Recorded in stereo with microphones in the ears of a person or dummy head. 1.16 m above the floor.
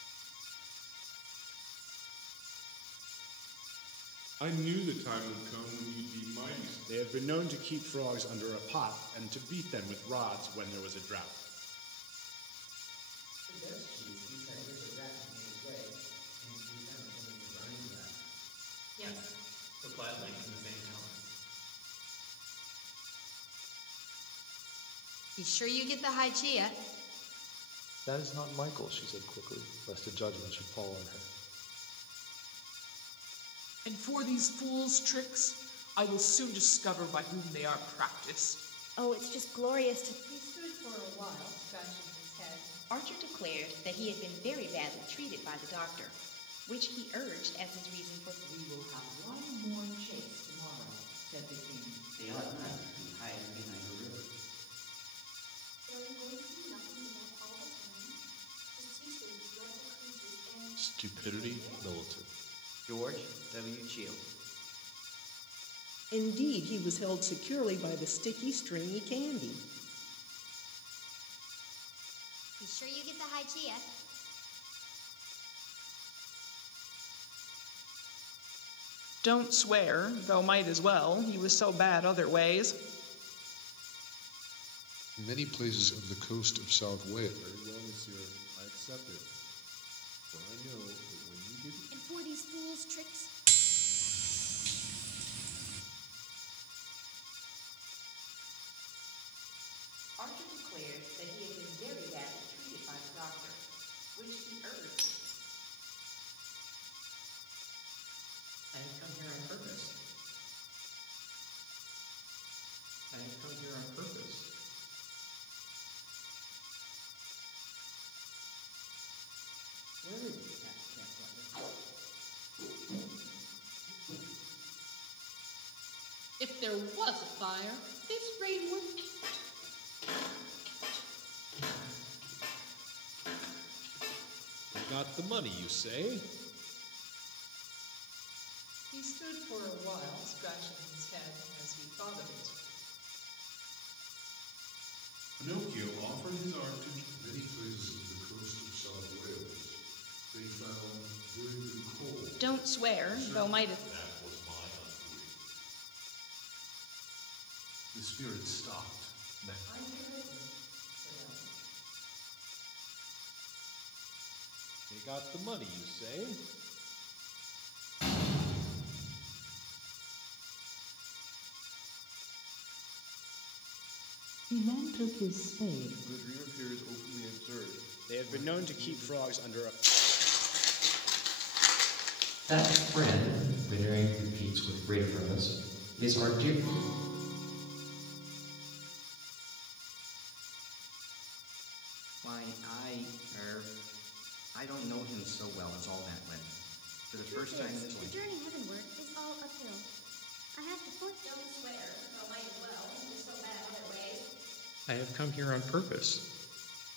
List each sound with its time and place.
4.4 s a man speaking: 30° right (ahead or behind), 0.6 m; by 6.8 s 55° right (ahead or behind), 2 m
6.9 s a man speaking: 35° right (ahead or behind), 0.6 m
13.5 s a man speaking: 45° left (ahead or behind), 5 m
19.0 s a woman speaking: 5° right (ahead or behind), 4.5 m
25.4 s a woman speaking: 75° left (ahead or behind), 0.9 m
28.1 s a man speaking: 35° left (ahead or behind), 0.7 m
33.9 s a woman speaking: 75° left (ahead or behind), 0.9 m
39.0 s a woman speaking: 45° left (ahead or behind), 0.6 m
40.3 s a woman speaking: 15° left (ahead or behind), 2.5 m
42.9 s a woman speaking: 40° left (ahead or behind), 1.1 m
48.4 s a woman speaking: 70° right (ahead or behind), 1.7 m
52.2 s a man speaking: 15° left (ahead or behind), 8 m
55.9 s a woman speaking: 80° right, 5 m
60.8 s a man speaking: 35° right (ahead or behind), 0.7 m
62.9 s a man speaking: 5° left (ahead or behind), 1.2 m
66.1 s a woman speaking: 30° left (ahead or behind), 0.7 m
72.6 s a woman speaking: 75° left (ahead or behind), 0.8 m
79.2 s a woman speaking: 85° left, 0.5 m
85.2 s a man speaking: 35° left (ahead or behind), 0.6 m
87.4 s a man speaking: 20° right (ahead or behind), 1.1 m
91.9 s a woman speaking: 35° right (ahead or behind), 0.8 m
93.5 s a chime: 40° right (ahead or behind), 0.7 m
100.2 s a woman speaking: 10° right (ahead or behind), 4 m
105.0 s breaking glass: centre (ahead or behind), 1.2 m
108.7 s a man speaking: 70° right (ahead or behind), 3.5 m
113.1 s a man speaking: 75° right (ahead or behind), 1.6 m
120.0 s a man speaking: 55° right (ahead or behind), 2 m
121.5 s tape being pulled: 25° left (ahead or behind), 5 m
126.4 s a woman speaking: 35° right (ahead or behind), 1.4 m
129.0 s a squeak: 40° left (ahead or behind), 1.8 m
134.7 s a man speaking: 35° right (ahead or behind), 0.6 m
138.9 s a woman speaking: 80° left, 2.5 m
145.4 s a man speaking: 60° right (ahead or behind), 2.5 m
147.1 s a man speaking: 80° right, 3.5 m
152.4 s a woman speaking: 60° left (ahead or behind), 0.9 m
153.9 s a man speaking: 40° left (ahead or behind), 5.5 m
157.9 s a man speaking: 20° left (ahead or behind), 1.9 m
159.7 s a woman speaking: 80° right, 5.5 m
164.9 s a man speaking: 5° right (ahead or behind), 0.7 m
168.0 s a door slam: 40° left (ahead or behind), 4 m
174.5 s a woman speaking: 20° left (ahead or behind), 0.8 m
176.0 s a man speaking: 15° left (ahead or behind), 1.4 m
178.1 s a man speaking: 40° left (ahead or behind), 0.5 m
179.8 s tearing paper: 55° left (ahead or behind), 0.8 m
182.5 s a man speaking: 20° right (ahead or behind), 7.5 m
186.6 s a guitar: 10° left (ahead or behind), 7 m
192.2 s a man speaking: 70° left (ahead or behind), 1.5 m
197.2 s a woman speaking: 65° right (ahead or behind), 1.1 m
201.2 s a woman speaking: 65° right (ahead or behind), 5.5 m
204.9 s a man speaking: 60° left (ahead or behind), 0.8 m